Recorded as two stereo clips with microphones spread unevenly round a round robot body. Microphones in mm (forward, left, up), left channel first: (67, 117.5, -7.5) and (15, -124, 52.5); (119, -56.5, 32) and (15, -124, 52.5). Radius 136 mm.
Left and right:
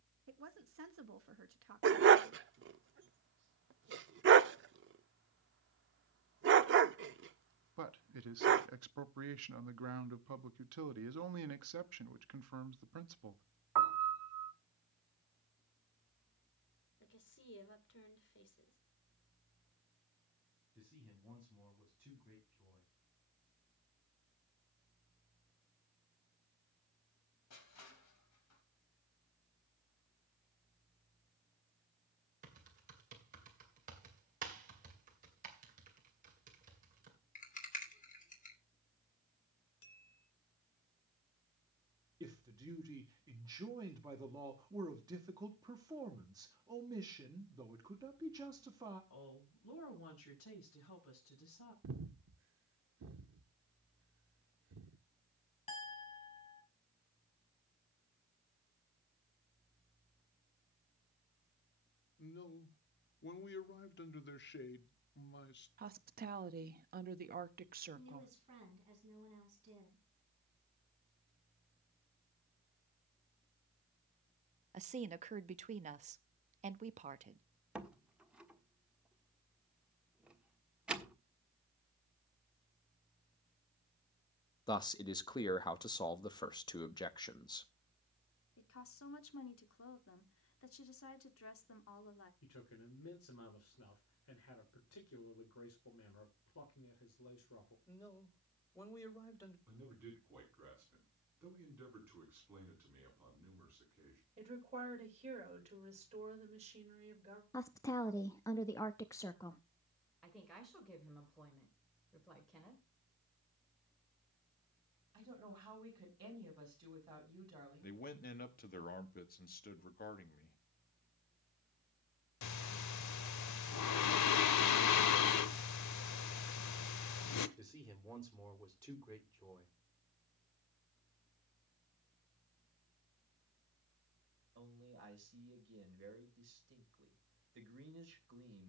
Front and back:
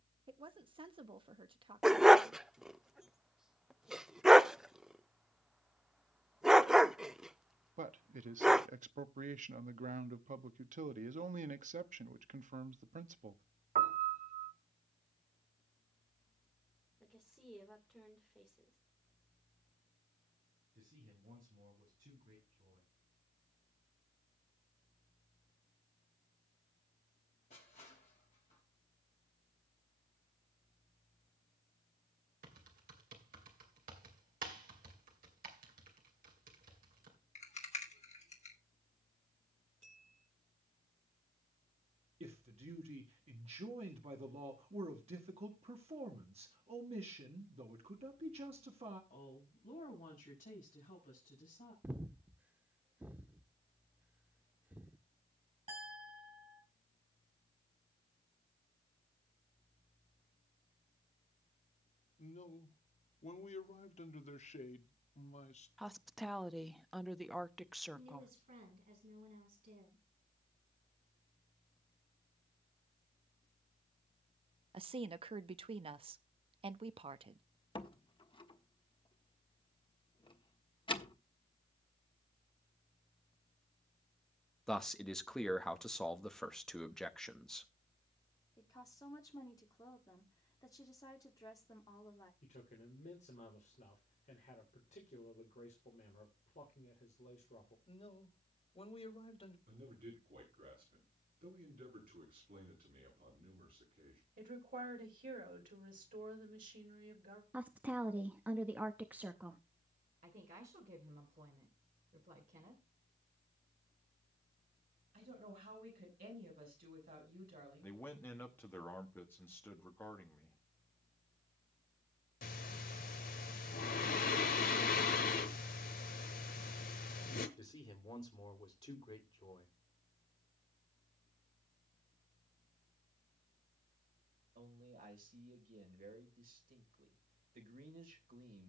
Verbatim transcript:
It wasn't sensible for her to talk to him. But, it is said, expropriation on the ground of public utility is only an exception which confirms the principle. Like a sea of upturned faces. To see him once more was too great joy. If the duty enjoined by the law were of difficult performance, omission, though it could not be justified. Oh, Laura wants your taste to help us to decide. No, when we arrived under their shade, my hospitality under the Arctic Circle. Knew his friend as no one else did. A scene occurred between us, and we parted. Thus it is clear how to solve the first two objections. It cost so much money to clothe them that she decided to dress them all alike. He took an immense amount of snuff and had a particularly graceful manner of plucking at his lace ruffle. No, when we arrived under... I never did quite grasp him, though he endeavored to explain it to me upon numerous occasions. It required a hero to restore the machinery of government. Hospitality under the Arctic Circle. I think I shall give him employment, replied Kenneth. I don't know how we could any of us do without you, darling. They went in up to their armpits and stood regarding me. To see him once more was too great joy. Only I see again very distinctly the greenish gleam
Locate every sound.
0.3 s a woman speaking: 115° right, 1.2 m
1.8 s a dog barking: 65° right, 0.5 m
7.8 s a man speaking: 140° right, 0.8 m
13.8 s a piano: 130° right, 0.7 m
17.0 s a woman speaking: 115° left, 2.5 m
20.8 s a man speaking: 170° left, 6 m
27.5 s crushing: 75° left, 4 m
32.4 s typing on a keyboard: 165° right, 2.5 m
37.4 s a rattle: 25° left, 2.5 m
39.8 s a bell: 120° left, 3 m
42.2 s a man speaking: 175° left, 1.7 m
49.1 s a woman speaking: 55° left, 5.5 m
51.8 s breathing: 70° right, 0.7 m
55.7 s a clink: 145° left, 3 m
62.2 s a man speaking: 45° left, 1.4 m
65.8 s a woman speaking: 45° right, 0.9 m
68.0 s a woman speaking: 170° right, 6.5 m
74.7 s a woman speaking: 170° right, 0.5 m
77.8 s a door slam: 10° right, 1.4 m
84.7 s a man speaking: 100° left, 0.7 m
88.6 s a woman speaking: 95° left, 1.5 m
92.4 s a man speaking: 60° left, 2.5 m
97.9 s a man speaking: 5° left, 3 m
99.7 s a man speaking: 175° left, 8.5 m
104.4 s a woman speaking: 175° right, 3.5 m
107.5 s a woman speaking: 130° left, 0.6 m
110.2 s a woman speaking: 165° left, 2.5 m
115.1 s a woman speaking: straight behind, 7 m
117.8 s a man speaking: 95° left, 1.4 m
122.4 s breathing: 55° left, 0.8 m
127.6 s a man speaking: straight ahead, 2.5 m
134.6 s a man speaking: 155° right, 3 m